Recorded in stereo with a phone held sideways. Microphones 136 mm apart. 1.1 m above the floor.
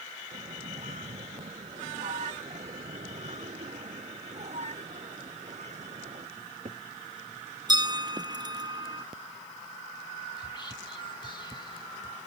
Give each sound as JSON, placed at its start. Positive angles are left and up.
{"t": 0.3, "sound": "a squeak", "side_deg": -55}
{"t": 6.4, "sound": "a cupboard door", "side_deg": -50}
{"t": 7.7, "sound": "a bell", "side_deg": -30}
{"t": 10.4, "sound": "whispering", "side_deg": 35}